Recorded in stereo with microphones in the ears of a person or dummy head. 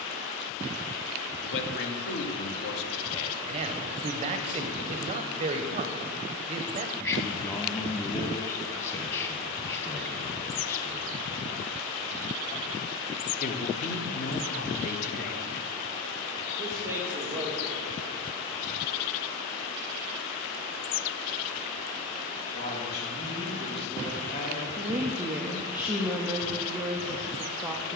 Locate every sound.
1.4 s a man speaking: 65° left (ahead or behind), 1.2 m
3.5 s a man speaking: 40° right (ahead or behind), 0.8 m
7.0 s a man speaking: 10° left (ahead or behind), 1.1 m
13.4 s a woman speaking: 45° left (ahead or behind), 0.9 m
16.6 s a man speaking: 20° right (ahead or behind), 1.9 m
22.5 s a woman speaking: 25° left (ahead or behind), 2.5 m
24.8 s a woman speaking: 15° right (ahead or behind), 0.6 m